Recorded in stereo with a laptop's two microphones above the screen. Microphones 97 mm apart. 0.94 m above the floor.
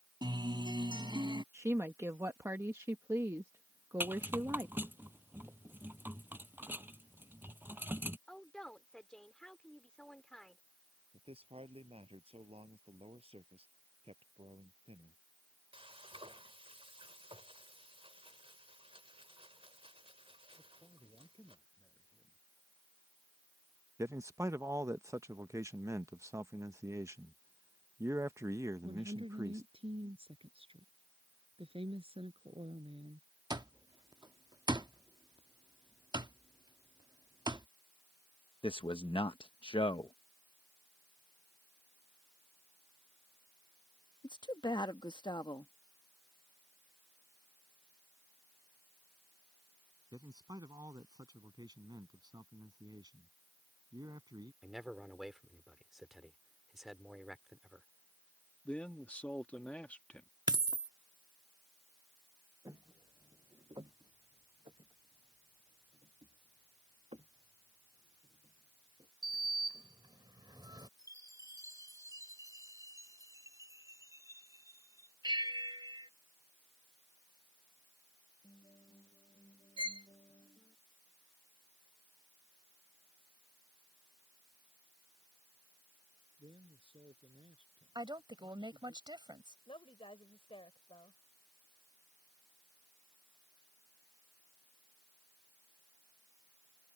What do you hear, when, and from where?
0.2 s a guitar: 50° right (ahead or behind)
1.5 s a woman speaking: 30° right (ahead or behind)
4.0 s a rattle: 20° right (ahead or behind)
8.3 s a woman speaking: 10° left (ahead or behind)
11.1 s a man speaking: 85° right
15.7 s frying: 75° right (ahead or behind)
20.6 s a man speaking: 40° left (ahead or behind)
24.0 s a man speaking: 30° right (ahead or behind)
28.8 s a woman speaking: 70° right (ahead or behind)
33.5 s an alarm clock: 50° right (ahead or behind)
38.6 s a man speaking: 60° left (ahead or behind)
44.2 s a woman speaking: 50° left (ahead or behind)
50.1 s a man speaking: 45° right (ahead or behind)
54.6 s a man speaking: 5° right (ahead or behind)
58.6 s a man speaking: 15° left (ahead or behind)
60.5 s a dropped coin: 45° right (ahead or behind)
62.6 s footsteps: 35° right (ahead or behind); by 69.1 s 80° right
69.2 s a sliding door: 50° right (ahead or behind)
71.0 s a chime: 35° right (ahead or behind)
75.2 s a bell: 50° right (ahead or behind)
78.4 s a guitar: 45° left (ahead or behind)
79.8 s a violin: 55° right (ahead or behind)
86.4 s a man speaking: 60° right (ahead or behind)
88.0 s a woman speaking: 50° right (ahead or behind)
89.7 s a woman speaking: 75° left (ahead or behind)